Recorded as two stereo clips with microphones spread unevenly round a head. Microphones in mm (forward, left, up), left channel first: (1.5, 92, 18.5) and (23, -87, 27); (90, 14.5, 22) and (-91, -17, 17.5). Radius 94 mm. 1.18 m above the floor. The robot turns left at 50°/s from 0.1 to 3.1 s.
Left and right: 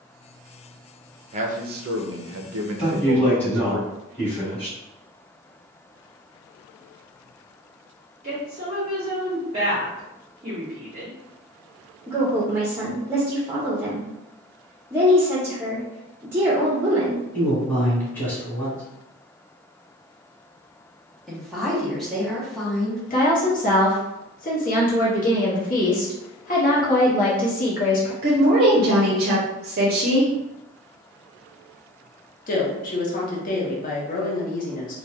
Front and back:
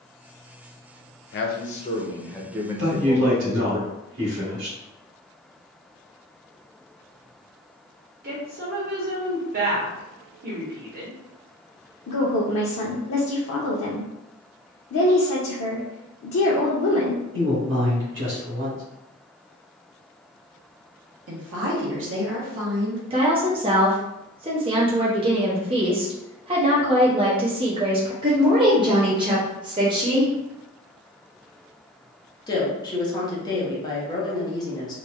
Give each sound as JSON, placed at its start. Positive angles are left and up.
{"t": 1.3, "sound": "a man speaking", "azimuth_deg": -25, "distance_m": 0.5}
{"t": 2.8, "sound": "a man speaking", "azimuth_deg": -170, "distance_m": 1.5}
{"t": 8.2, "sound": "a woman speaking", "azimuth_deg": -140, "distance_m": 0.8}
{"t": 12.1, "sound": "a woman speaking", "azimuth_deg": -5, "distance_m": 0.6}
{"t": 17.3, "sound": "a man speaking", "azimuth_deg": 175, "distance_m": 1.6}
{"t": 21.3, "sound": "a woman speaking", "azimuth_deg": -175, "distance_m": 0.9}
{"t": 23.1, "sound": "a woman speaking", "azimuth_deg": 135, "distance_m": 0.6}
{"t": 28.2, "sound": "a woman speaking", "azimuth_deg": -110, "distance_m": 0.6}
{"t": 32.5, "sound": "a woman speaking", "azimuth_deg": 75, "distance_m": 0.8}